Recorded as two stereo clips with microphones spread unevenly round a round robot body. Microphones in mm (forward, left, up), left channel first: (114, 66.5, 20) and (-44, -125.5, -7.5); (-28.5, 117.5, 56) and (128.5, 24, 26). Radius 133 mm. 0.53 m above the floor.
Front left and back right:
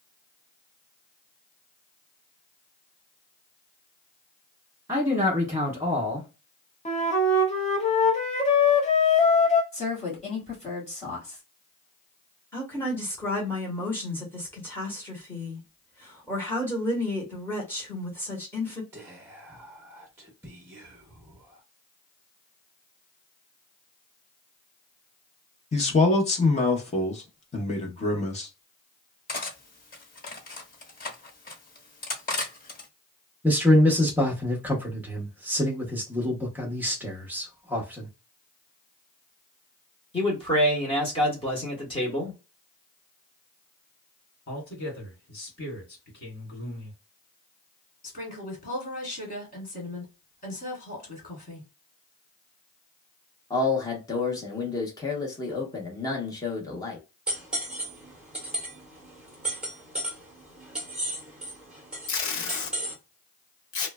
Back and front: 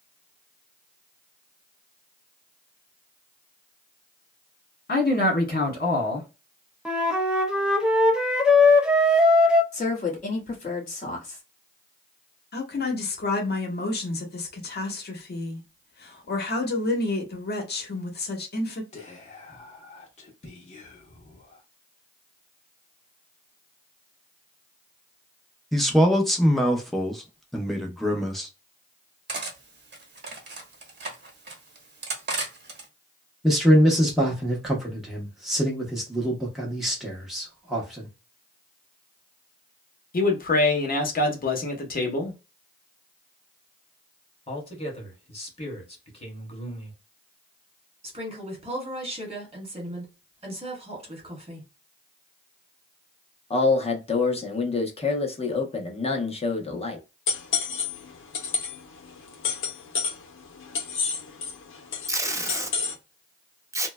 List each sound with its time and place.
4.9 s a man speaking: 165° left, 1.6 m
6.8 s a flute: 20° left, 0.7 m
9.7 s a woman speaking: 110° left, 1.4 m
12.5 s a woman speaking: 135° left, 1.0 m
18.9 s whispering: 170° left, 0.7 m
25.7 s a man speaking: 30° left, 0.7 m
29.3 s cutlery clinking: 5° right, 1.0 m
33.4 s a man speaking: 85° right, 0.7 m
40.1 s a man speaking: 120° left, 0.9 m
44.5 s a man speaking: 90° left, 1.7 m
48.0 s a woman speaking: straight ahead, 1.7 m
53.5 s a man speaking: 120° left, 0.7 m
57.3 s cutlery clinking: 145° left, 0.7 m
62.1 s tape being pulled: 40° left, 0.8 m